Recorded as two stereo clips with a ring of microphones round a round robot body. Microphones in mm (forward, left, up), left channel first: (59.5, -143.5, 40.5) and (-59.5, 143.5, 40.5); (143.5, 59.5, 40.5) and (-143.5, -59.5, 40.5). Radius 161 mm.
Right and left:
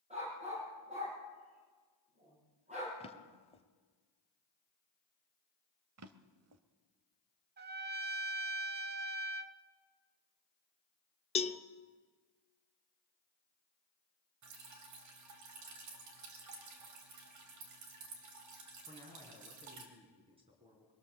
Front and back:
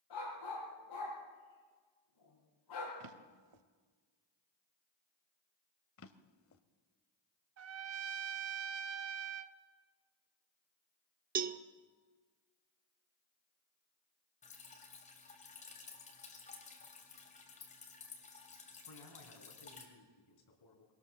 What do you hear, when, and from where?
0.1 s a dog barking: 40° left, 6.5 m
3.0 s a drawer: 140° right, 1.2 m
6.0 s a drawer: 70° left, 1.1 m
7.6 s a trumpet: 165° left, 0.9 m
11.3 s a cowbell: 120° right, 0.8 m
14.4 s dripping: 90° left, 3 m
18.9 s a man speaking: 40° left, 4 m